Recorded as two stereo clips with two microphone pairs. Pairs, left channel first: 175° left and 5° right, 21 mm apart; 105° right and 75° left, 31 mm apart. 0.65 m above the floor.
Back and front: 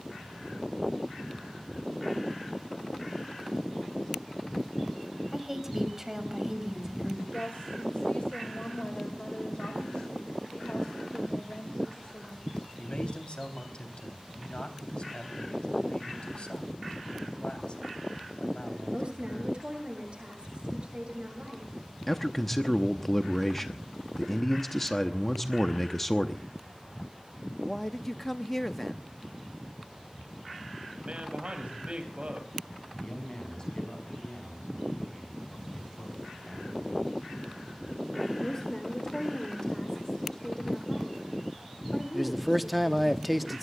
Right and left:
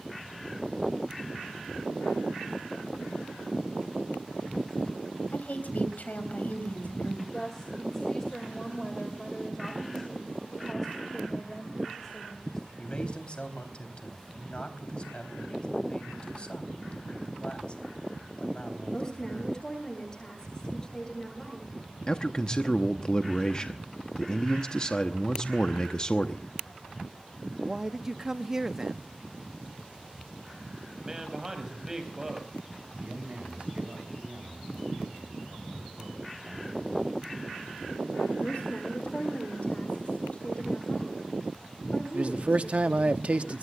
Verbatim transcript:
hate to be betrayed by humans. Yes, in cities during warm weather, butter is often treated because the advantageous for He raised himself on tiptoe. He knocked with his pedal against the pane too soft to glass. Most men were toiling in tasks which they did not like. After considerable deliberation, the Indians decided once more to make a sortie. Why did you come here then? Man behind is a big bug. Most men were toiling in tasks which they did not like. It is the first time I have tasted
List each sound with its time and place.
5.3 s a woman speaking: 80° right, 4 m
7.3 s a woman speaking: straight behind, 2.5 m
12.8 s a man speaking: 155° right, 3.5 m
18.9 s a woman speaking: 35° right, 9.5 m
22.1 s a man speaking: 120° right, 0.8 m
27.6 s a man speaking: 115° left, 0.7 m
31.0 s a woman speaking: 5° left, 4.5 m
33.0 s a man speaking: 125° left, 7 m
38.4 s a woman speaking: 130° right, 2.5 m
42.1 s a man speaking: 80° left, 0.7 m